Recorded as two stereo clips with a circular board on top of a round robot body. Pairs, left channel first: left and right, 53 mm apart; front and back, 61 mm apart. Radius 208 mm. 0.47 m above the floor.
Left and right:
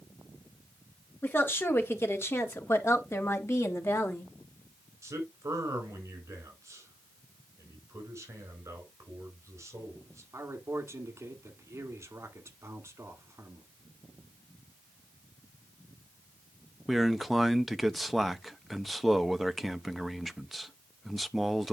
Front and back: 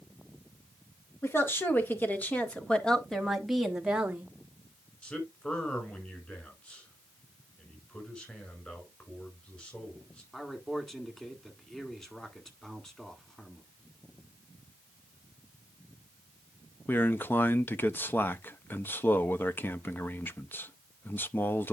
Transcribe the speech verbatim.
We felt sure we could get a chance at what elk there might be in the valley. Sit firm when you dance. And he put his hand out towards the souls. Our reports indicate that the Erie's rockets bounced off Harmel. We are inclined to get slack and slow with our camping arrangements, and small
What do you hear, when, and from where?
1.2 s a woman speaking: 45° left, 2 m; by 4.3 s 115° left, 1.5 m
5.0 s a man speaking: 65° right, 4.5 m
10.3 s a man speaking: 80° right, 2.5 m
16.9 s a man speaking: straight ahead, 0.8 m